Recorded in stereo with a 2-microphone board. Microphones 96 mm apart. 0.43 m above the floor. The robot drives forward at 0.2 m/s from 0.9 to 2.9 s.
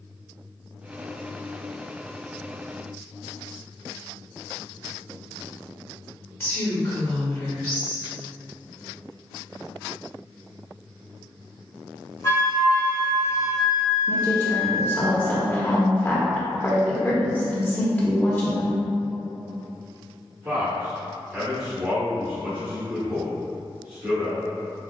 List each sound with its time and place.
6.4 s a woman speaking: 25° left (ahead or behind), 0.9 m
12.2 s a flute: 40° left (ahead or behind), 1.4 m
14.1 s a woman speaking: 20° left (ahead or behind), 0.8 m
20.4 s a man speaking: 20° right (ahead or behind), 1.0 m